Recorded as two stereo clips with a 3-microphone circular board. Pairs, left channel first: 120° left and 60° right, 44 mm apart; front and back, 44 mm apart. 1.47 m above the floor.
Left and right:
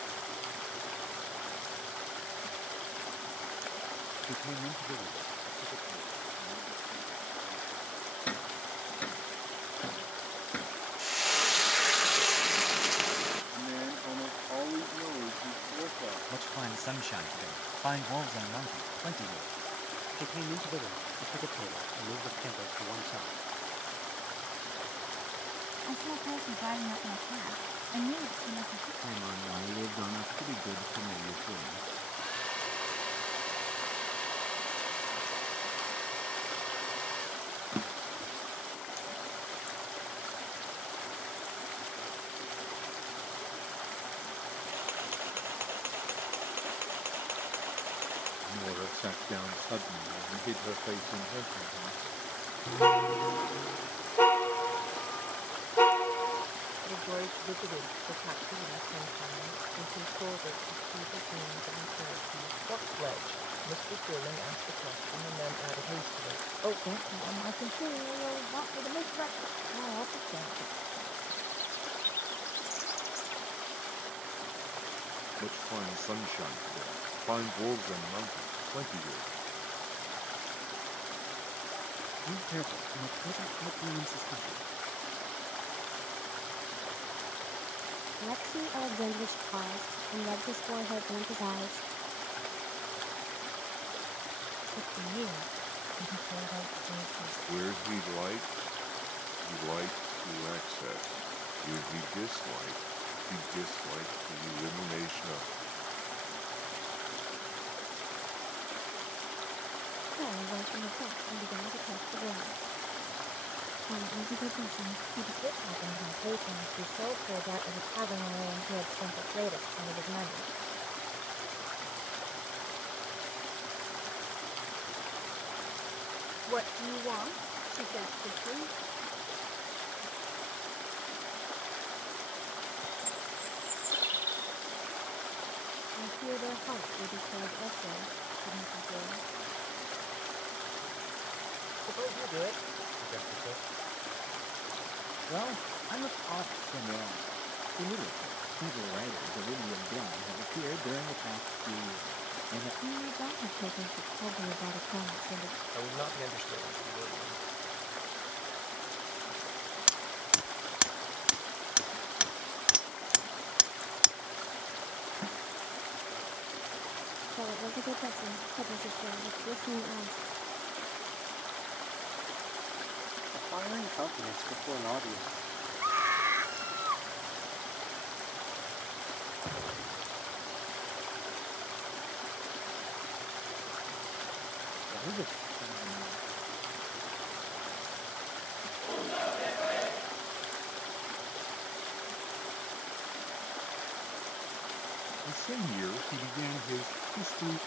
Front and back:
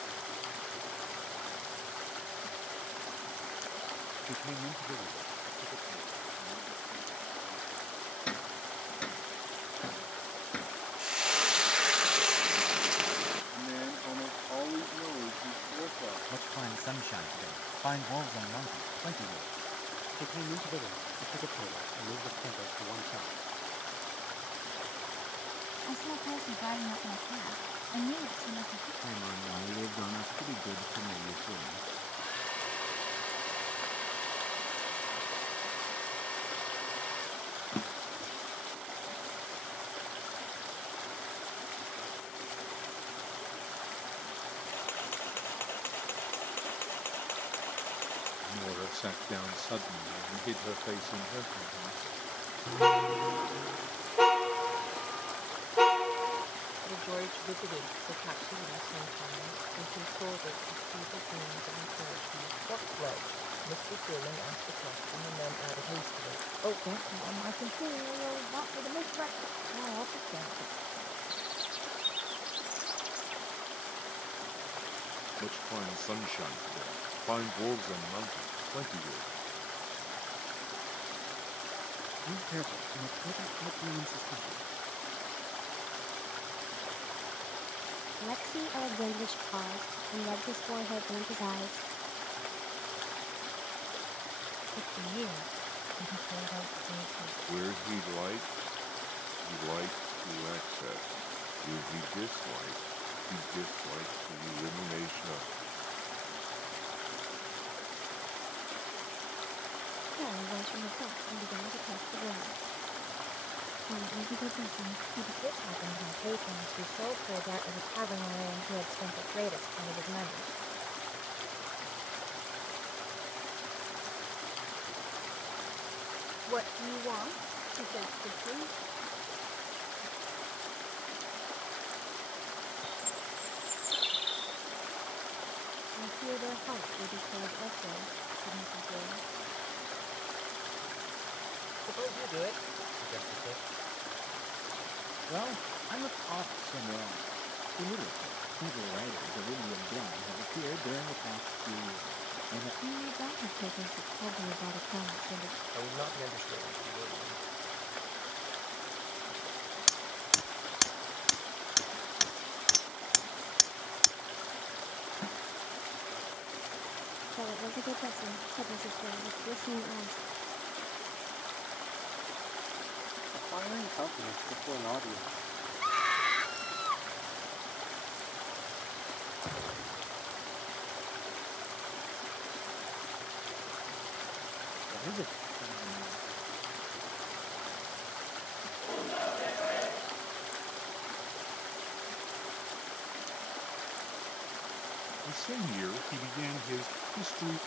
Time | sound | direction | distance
4.2 | a man speaking | 105° left | ?
8.3 | tapping | 65° left | ?
11.0 | frying | 145° right | ?
13.5 | a man speaking | 70° right | ?
16.3 | a man speaking | 30° left | ?
20.2 | a man speaking | 15° left | ?
25.9 | a woman speaking | 15° right | ?
29.0 | a man speaking | 25° right | ?
32.1 | a hair dryer | 55° left | ?
37.7 | a drawer | 30° right | ?
44.7 | a camera shutter | 30° right | ?
48.4 | a man speaking | 95° right | ?
52.7 | a car horn | 90° left | ?
56.9 | a woman speaking | 80° right | ?
62.7 | a woman speaking | straight ahead | ?
66.8 | a woman speaking | 135° left | ?
71.3 | a bird | 115° left | ?
75.4 | a man speaking | 70° right | ?
82.2 | a woman speaking | 145° left | ?
88.2 | a woman speaking | 70° right | ?
94.8 | a woman speaking | 55° right | ?
97.5 | a man speaking | 140° right | ?
110.1 | a woman speaking | 70° left | ?
113.9 | a woman speaking | 30° left | ?
115.4 | a woman speaking | 80° right | ?
126.5 | a woman speaking | 135° right | ?
132.8 | a bird | 85° right | ?
135.9 | a woman speaking | 140° left | ?
141.9 | a man speaking | 80° right | ?
145.3 | a man speaking | 95° left | ?
147.8 | a man speaking | 5° left | ?
152.8 | a woman speaking | 55° left | ?
155.7 | a man speaking | 170° right | ?
159.9 | hammering | 70° right | ?
165.2 | a snare drum | 30° right | ?
167.4 | a woman speaking | 25° right | ?
173.3 | a man speaking | 10° left | ?
175.8 | a scream | 75° right | ?
179.4 | an explosion | 90° right | ?
184.9 | a man speaking | 85° right | ?
188.8 | a shout | 45° left | ?
195.2 | a man speaking | 100° left | ?